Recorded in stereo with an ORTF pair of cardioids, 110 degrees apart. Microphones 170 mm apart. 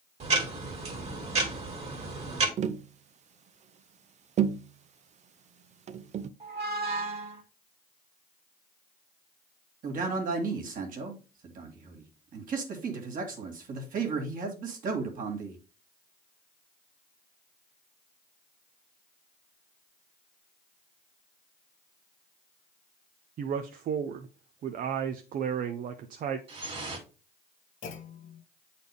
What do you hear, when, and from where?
0.2 s ticking: 40° right, 2 m
2.6 s tapping: 45° right, 0.5 m
6.4 s a squeak: 40° right, 1.8 m
9.8 s a man speaking: 55° right, 2 m
23.4 s a man speaking: 55° right, 0.7 m
26.5 s dripping: 35° right, 2 m
27.8 s a clunk: 50° left, 1.6 m